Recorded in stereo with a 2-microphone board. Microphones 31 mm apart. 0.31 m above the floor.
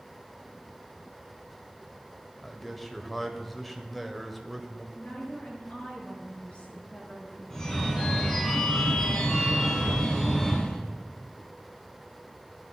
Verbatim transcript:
I guess your high position there is worth more. Neither am I one who's the fellow.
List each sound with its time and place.
2.4 s a man speaking: 5° left (ahead or behind), 1.0 m
5.0 s a woman speaking: 45° left (ahead or behind), 4 m
7.5 s a phone ringing: 20° left (ahead or behind), 1.9 m